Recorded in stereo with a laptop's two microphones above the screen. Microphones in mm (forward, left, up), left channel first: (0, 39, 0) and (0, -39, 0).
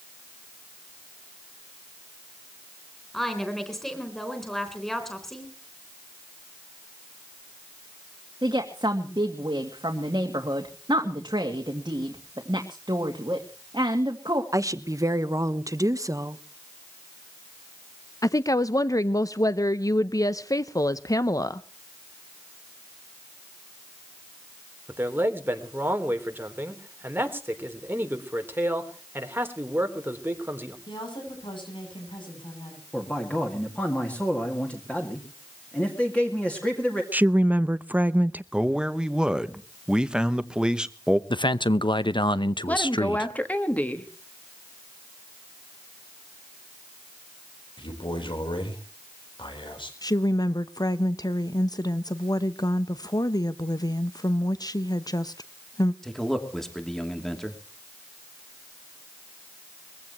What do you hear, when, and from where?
3.1 s a woman speaking: 5° left (ahead or behind), 3.5 m
8.4 s a woman speaking: 60° right (ahead or behind), 2.0 m
14.5 s a woman speaking: 45° right (ahead or behind), 1.2 m
18.2 s a woman speaking: 40° left (ahead or behind), 0.7 m
24.9 s a man speaking: 30° right (ahead or behind), 3.5 m
30.9 s a woman speaking: 70° left (ahead or behind), 9 m
32.9 s a man speaking: 15° left (ahead or behind), 2.0 m
37.1 s a woman speaking: 25° right (ahead or behind), 0.7 m
38.5 s a man speaking: 10° right (ahead or behind), 0.9 m
41.3 s a man speaking: 75° left (ahead or behind), 0.8 m
42.7 s a woman speaking: 20° left (ahead or behind), 1.5 m
47.8 s a man speaking: 80° left, 4 m
50.0 s a woman speaking: 50° left (ahead or behind), 0.9 m
56.0 s a man speaking: centre (ahead or behind), 3 m